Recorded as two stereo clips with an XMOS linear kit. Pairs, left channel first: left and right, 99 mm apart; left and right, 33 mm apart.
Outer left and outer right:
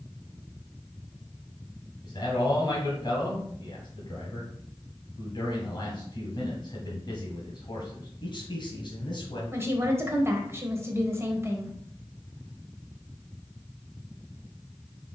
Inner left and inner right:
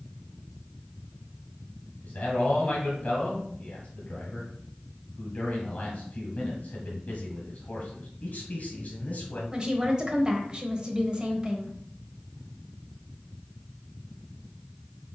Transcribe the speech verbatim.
"Is that all, my good fellow?" he asked the driver, who during the last few minutes had been busy with his horses. Each species in this way. When she wanted to come back, she was to do the same thing.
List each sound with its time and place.
2.0 s a man speaking: 35° left (ahead or behind), 1.3 m
8.2 s a man speaking: 50° left (ahead or behind), 1.4 m
9.5 s a woman speaking: 25° right (ahead or behind), 0.9 m